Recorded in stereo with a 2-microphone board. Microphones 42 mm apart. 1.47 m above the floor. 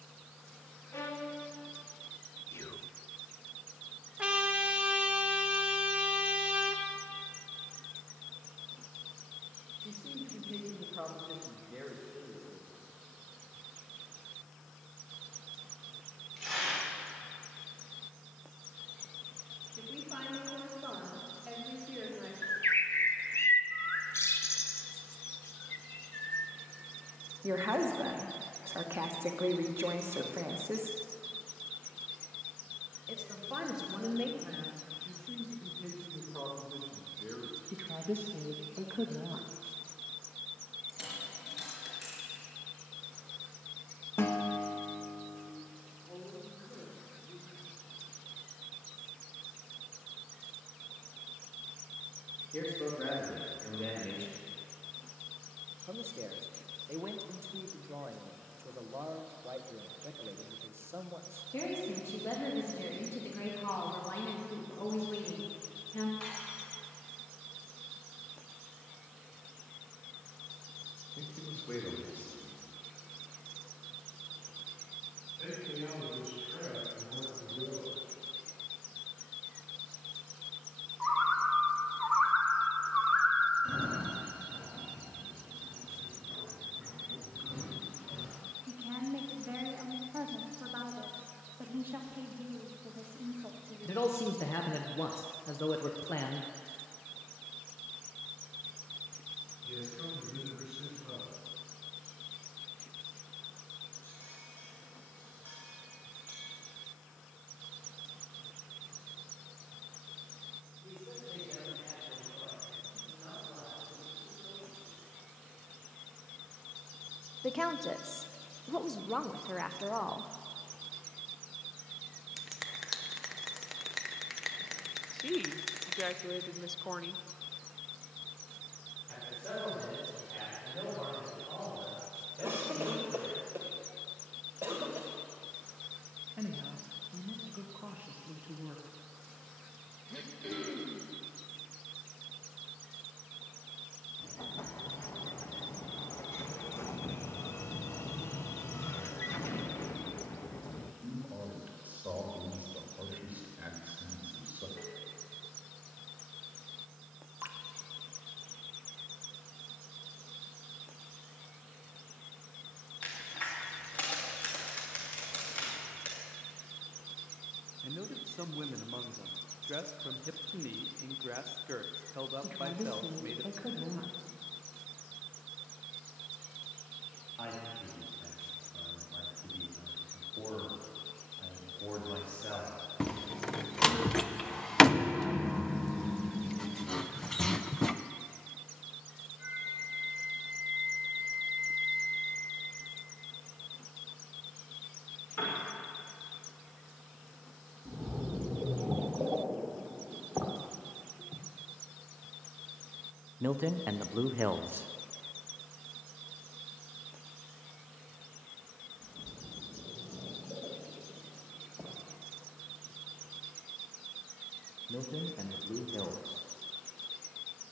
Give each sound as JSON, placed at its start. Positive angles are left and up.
{"t": 0.9, "sound": "a violin", "side_deg": 80, "distance_m": 1.5}
{"t": 2.5, "sound": "whispering", "side_deg": 75, "distance_m": 0.6}
{"t": 4.2, "sound": "a trumpet", "side_deg": -25, "distance_m": 1.1}
{"t": 9.8, "sound": "a man speaking", "side_deg": -10, "distance_m": 2.5}
{"t": 16.4, "sound": "tearing paper", "side_deg": 5, "distance_m": 4.5}
{"t": 19.8, "sound": "a woman speaking", "side_deg": -5, "distance_m": 4.0}
{"t": 22.4, "sound": "a bird", "side_deg": 75, "distance_m": 0.8}
{"t": 27.4, "sound": "a woman speaking", "side_deg": -70, "distance_m": 1.6}
{"t": 33.1, "sound": "a woman speaking", "side_deg": -15, "distance_m": 2.5}
{"t": 35.0, "sound": "a man speaking", "side_deg": 15, "distance_m": 2.5}
{"t": 37.7, "sound": "a woman speaking", "side_deg": -55, "distance_m": 1.6}
{"t": 40.9, "sound": "a dropped coin", "side_deg": 0, "distance_m": 4.0}
{"t": 44.2, "sound": "a guitar", "side_deg": 65, "distance_m": 1.3}
{"t": 46.1, "sound": "a woman speaking", "side_deg": 75, "distance_m": 4.5}
{"t": 52.5, "sound": "a man speaking", "side_deg": 40, "distance_m": 2.5}
{"t": 55.9, "sound": "a man speaking", "side_deg": -70, "distance_m": 1.2}
{"t": 61.5, "sound": "a woman speaking", "side_deg": 70, "distance_m": 3.0}
{"t": 66.2, "sound": "cutlery clinking", "side_deg": 20, "distance_m": 4.5}
{"t": 71.2, "sound": "a man speaking", "side_deg": 50, "distance_m": 3.0}
{"t": 75.4, "sound": "a man speaking", "side_deg": -5, "distance_m": 7.0}
{"t": 81.0, "sound": "a bird", "side_deg": 5, "distance_m": 1.8}
{"t": 83.6, "sound": "a sliding door", "side_deg": -15, "distance_m": 5.5}
{"t": 88.7, "sound": "a woman speaking", "side_deg": -55, "distance_m": 1.8}
{"t": 93.8, "sound": "a man speaking", "side_deg": 75, "distance_m": 1.0}
{"t": 99.6, "sound": "a man speaking", "side_deg": -10, "distance_m": 7.5}
{"t": 104.0, "sound": "a clink", "side_deg": 55, "distance_m": 6.5}
{"t": 110.8, "sound": "a man speaking", "side_deg": 75, "distance_m": 6.0}
{"t": 117.4, "sound": "a woman speaking", "side_deg": 10, "distance_m": 0.8}
{"t": 122.4, "sound": "a finger snap", "side_deg": -5, "distance_m": 0.9}
{"t": 125.1, "sound": "a woman speaking", "side_deg": 5, "distance_m": 0.5}
{"t": 129.1, "sound": "a man speaking", "side_deg": 25, "distance_m": 6.0}
{"t": 132.4, "sound": "a cough", "side_deg": -65, "distance_m": 1.9}
{"t": 136.4, "sound": "a woman speaking", "side_deg": -45, "distance_m": 1.2}
{"t": 140.1, "sound": "throat clearing", "side_deg": 10, "distance_m": 1.7}
{"t": 144.2, "sound": "an explosion", "side_deg": 75, "distance_m": 0.7}
{"t": 151.0, "sound": "a man speaking", "side_deg": -40, "distance_m": 3.0}
{"t": 154.8, "sound": "tapping", "side_deg": 80, "distance_m": 4.0}
{"t": 157.4, "sound": "dripping", "side_deg": -60, "distance_m": 0.8}
{"t": 163.0, "sound": "a crack", "side_deg": 40, "distance_m": 2.5}
{"t": 167.8, "sound": "a man speaking", "side_deg": -65, "distance_m": 0.9}
{"t": 172.4, "sound": "a woman speaking", "side_deg": -30, "distance_m": 1.7}
{"t": 177.4, "sound": "a man speaking", "side_deg": 35, "distance_m": 3.5}
{"t": 183.0, "sound": "a door slam", "side_deg": 15, "distance_m": 0.5}
{"t": 189.4, "sound": "a flute", "side_deg": -40, "distance_m": 2.5}
{"t": 195.4, "sound": "a piano", "side_deg": 55, "distance_m": 4.5}
{"t": 197.8, "sound": "a splash", "side_deg": -30, "distance_m": 1.4}
{"t": 203.4, "sound": "a man speaking", "side_deg": -55, "distance_m": 0.7}
{"t": 209.0, "sound": "a splash", "side_deg": -25, "distance_m": 2.0}
{"t": 214.9, "sound": "a man speaking", "side_deg": 70, "distance_m": 1.1}